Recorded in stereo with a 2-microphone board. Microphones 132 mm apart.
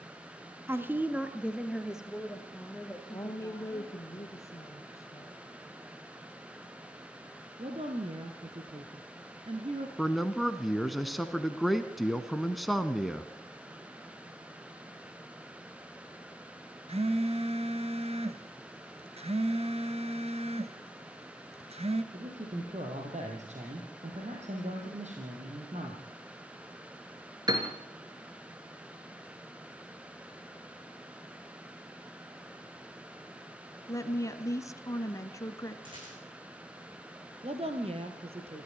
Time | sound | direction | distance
0.7 | a woman speaking | 20° right (ahead or behind) | 1.2 m
3.1 | a woman speaking | 25° left (ahead or behind) | 4 m
7.6 | a woman speaking | 50° right (ahead or behind) | 2.0 m
10.0 | a man speaking | centre (ahead or behind) | 1.1 m
16.9 | a phone buzzing | 50° right (ahead or behind) | 1.2 m
22.1 | a man speaking | 60° right (ahead or behind) | 4.5 m
27.5 | a piano | 30° right (ahead or behind) | 3 m
33.9 | a woman speaking | 25° left (ahead or behind) | 1.3 m
35.9 | a rattle | 40° right (ahead or behind) | 10 m
37.4 | a woman speaking | 50° right (ahead or behind) | 3 m